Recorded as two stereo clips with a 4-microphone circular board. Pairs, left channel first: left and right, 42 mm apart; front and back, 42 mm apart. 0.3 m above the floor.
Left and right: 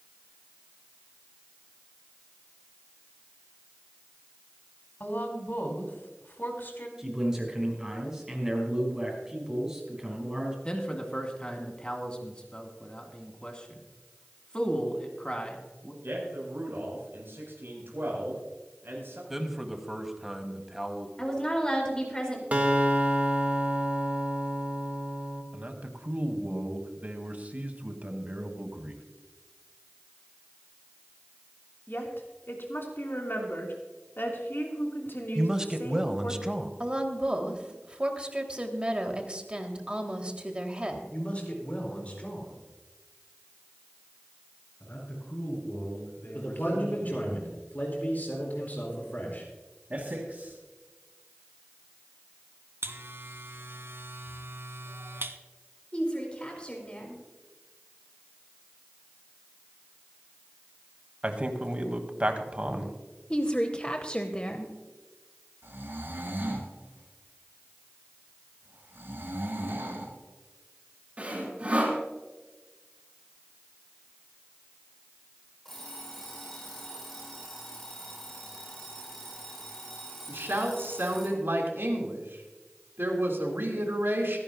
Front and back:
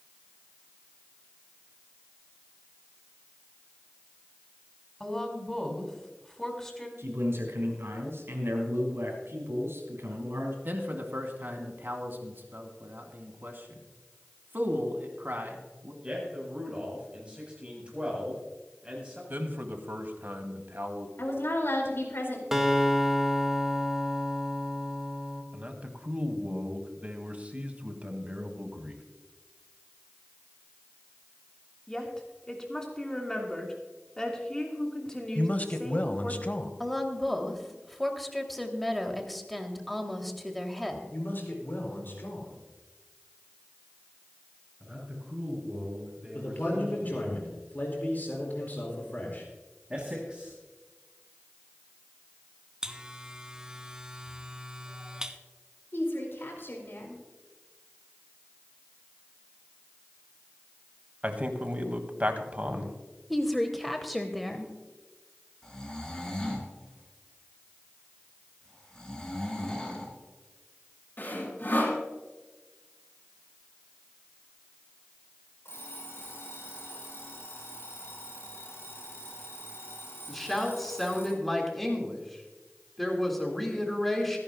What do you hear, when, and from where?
5.0 s a woman speaking: 75° left, 3 m
7.0 s a man speaking: 165° right, 6 m
10.7 s a man speaking: 150° left, 2.5 m
16.0 s a man speaking: 115° right, 7.5 m
19.3 s a man speaking: 175° right, 1.7 m
21.2 s a woman speaking: 20° left, 4.5 m
22.5 s a guitar: 110° right, 1.4 m
25.5 s a man speaking: 130° right, 1.6 m
31.9 s a woman speaking: 75° left, 3 m
35.4 s a man speaking: 25° right, 1.2 m
36.8 s a woman speaking: 85° right, 1.5 m
41.1 s a man speaking: 35° left, 4.5 m
44.8 s a man speaking: 105° left, 5 m
46.3 s a man speaking: 45° left, 5 m
49.9 s a man speaking: 120° right, 2 m
52.8 s a buzzer: 110° right, 0.9 m
55.9 s a woman speaking: 30° left, 5 m
61.2 s a man speaking: 140° right, 1.5 m
63.3 s a woman speaking: 85° left, 1.0 m
65.6 s snoring: 75° right, 3.5 m
71.2 s sawing: 35° right, 3 m
75.7 s an alarm clock: 10° left, 7 m
80.3 s a woman speaking: 85° right, 3.5 m